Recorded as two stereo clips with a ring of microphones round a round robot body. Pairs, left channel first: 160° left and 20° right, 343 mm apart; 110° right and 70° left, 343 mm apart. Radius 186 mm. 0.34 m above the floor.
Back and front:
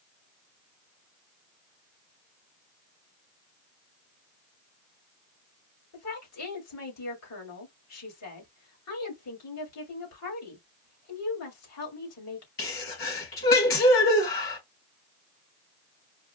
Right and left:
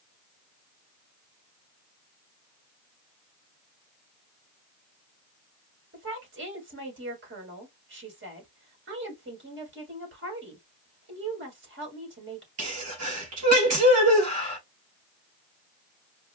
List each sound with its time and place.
5.9 s a woman speaking: 120° left, 2 m
12.6 s a sneeze: 110° left, 3 m